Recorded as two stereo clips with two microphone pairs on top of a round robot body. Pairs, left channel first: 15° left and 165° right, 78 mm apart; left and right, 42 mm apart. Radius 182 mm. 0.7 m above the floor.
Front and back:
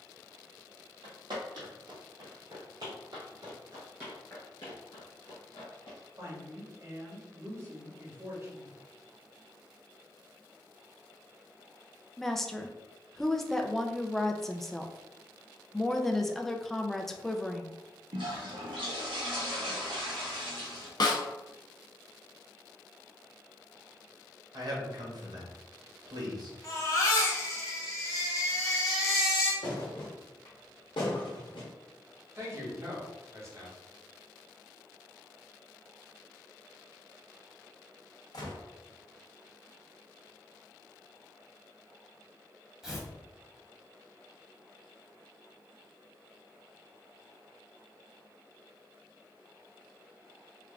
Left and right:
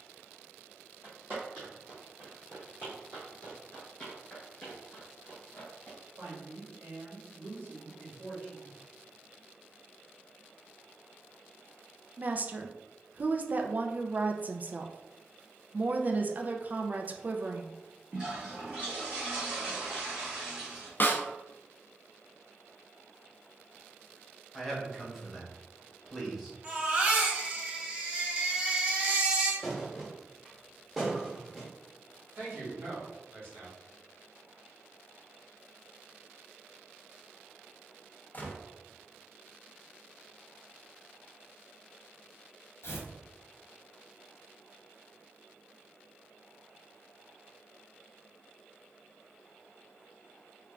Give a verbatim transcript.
Finally, Anne, losing a fortune. Master, who is that one who writhes himself, more than his other comrades quivering? I haven't come for that. Please. Thank you. No, I snap.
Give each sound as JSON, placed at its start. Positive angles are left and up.
{"t": 1.0, "sound": "footsteps", "azimuth_deg": -140, "distance_m": 1.7}
{"t": 6.2, "sound": "a woman speaking", "azimuth_deg": -115, "distance_m": 1.8}
{"t": 12.2, "sound": "a woman speaking", "azimuth_deg": -70, "distance_m": 0.6}
{"t": 18.1, "sound": "a toilet flushing", "azimuth_deg": -155, "distance_m": 0.5}
{"t": 21.0, "sound": "a snare drum", "azimuth_deg": 50, "distance_m": 0.5}
{"t": 24.5, "sound": "a man speaking", "azimuth_deg": 180, "distance_m": 1.6}
{"t": 26.6, "sound": "a baby crying", "azimuth_deg": -30, "distance_m": 1.3}
{"t": 29.6, "sound": "a thud", "azimuth_deg": 0, "distance_m": 0.9}
{"t": 32.4, "sound": "a man speaking", "azimuth_deg": -120, "distance_m": 2.0}
{"t": 38.3, "sound": "a gunshot", "azimuth_deg": 50, "distance_m": 0.9}
{"t": 42.8, "sound": "tearing paper", "azimuth_deg": 110, "distance_m": 0.9}